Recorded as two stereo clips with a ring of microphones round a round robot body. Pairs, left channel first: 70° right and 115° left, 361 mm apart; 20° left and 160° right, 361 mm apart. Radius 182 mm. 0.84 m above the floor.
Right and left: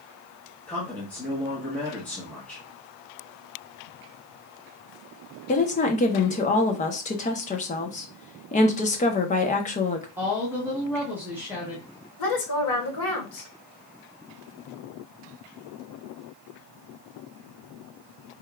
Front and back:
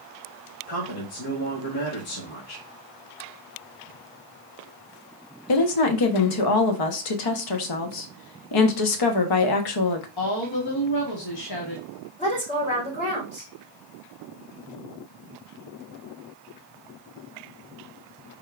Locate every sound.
0.7 s a man speaking: 20° left, 1.4 m
5.5 s a woman speaking: straight ahead, 0.9 m
10.2 s a woman speaking: 30° left, 1.3 m
12.2 s a woman speaking: 50° right, 3.5 m